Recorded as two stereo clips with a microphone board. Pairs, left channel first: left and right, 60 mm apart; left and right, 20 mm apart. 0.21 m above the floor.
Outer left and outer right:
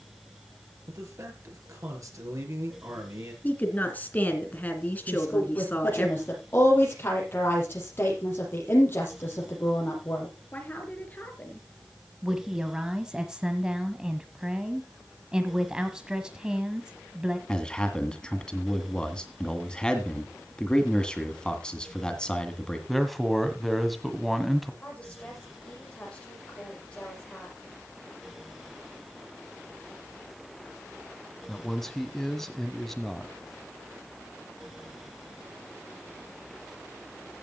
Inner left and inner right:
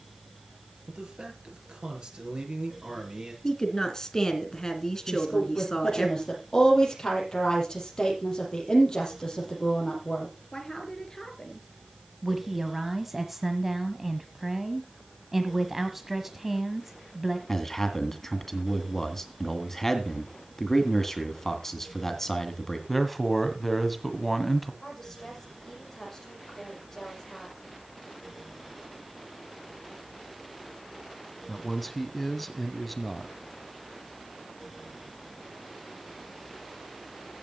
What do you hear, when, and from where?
0.9 s a man speaking: 60° right (ahead or behind), 4.5 m
3.4 s a woman speaking: 30° left (ahead or behind), 2.5 m
5.1 s a woman speaking: 40° left (ahead or behind), 6 m
10.5 s a woman speaking: 30° left (ahead or behind), 3 m
12.2 s a woman speaking: 15° right (ahead or behind), 1.1 m
17.5 s a man speaking: 15° left (ahead or behind), 2 m
22.9 s a man speaking: centre (ahead or behind), 1.6 m
24.8 s a woman speaking: 20° left (ahead or behind), 7.5 m
31.5 s a man speaking: 5° left (ahead or behind), 1.1 m